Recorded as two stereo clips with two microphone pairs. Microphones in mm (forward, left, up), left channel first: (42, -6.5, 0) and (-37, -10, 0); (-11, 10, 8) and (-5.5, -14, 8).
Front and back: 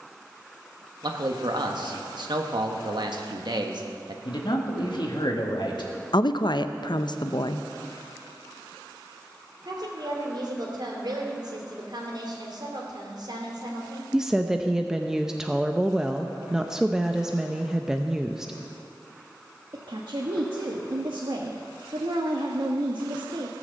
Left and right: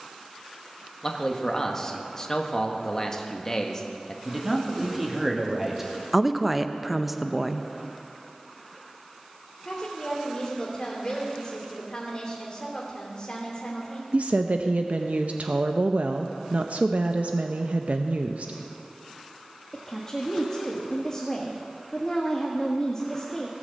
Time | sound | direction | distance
1.0 | a man speaking | 170° left | 1.3 m
4.2 | a man speaking | straight ahead | 1.8 m
6.1 | a woman speaking | 5° left | 0.6 m
9.7 | a woman speaking | 160° left | 3 m
14.1 | a woman speaking | 95° right | 0.5 m
19.7 | a woman speaking | 170° left | 1.3 m